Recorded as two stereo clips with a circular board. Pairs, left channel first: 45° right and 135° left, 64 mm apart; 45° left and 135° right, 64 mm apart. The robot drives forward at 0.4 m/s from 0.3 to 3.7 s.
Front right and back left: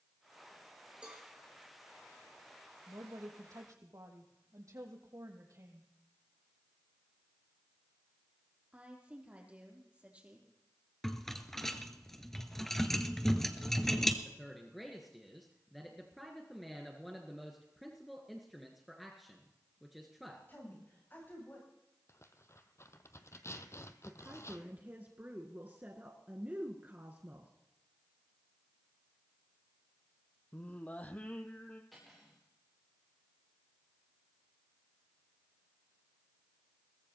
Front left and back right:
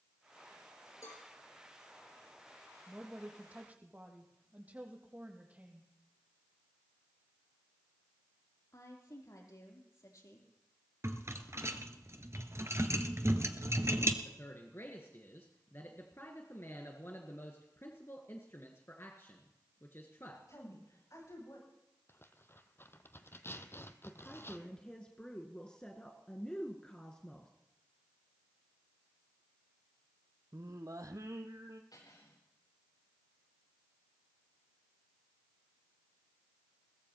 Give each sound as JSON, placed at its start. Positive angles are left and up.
{"t": 1.0, "sound": "a cowbell", "azimuth_deg": 60, "distance_m": 5.0}
{"t": 2.9, "sound": "a woman speaking", "azimuth_deg": 160, "distance_m": 3.5}
{"t": 8.7, "sound": "a woman speaking", "azimuth_deg": 65, "distance_m": 4.0}
{"t": 11.0, "sound": "a rattle", "azimuth_deg": -130, "distance_m": 1.2}
{"t": 14.2, "sound": "a man speaking", "azimuth_deg": 45, "distance_m": 1.7}
{"t": 20.5, "sound": "a woman speaking", "azimuth_deg": 10, "distance_m": 10.0}
{"t": 22.1, "sound": "tearing paper", "azimuth_deg": -5, "distance_m": 1.0}
{"t": 24.1, "sound": "a woman speaking", "azimuth_deg": 105, "distance_m": 1.6}
{"t": 30.5, "sound": "singing", "azimuth_deg": -110, "distance_m": 1.2}
{"t": 31.9, "sound": "cutlery clinking", "azimuth_deg": 45, "distance_m": 10.0}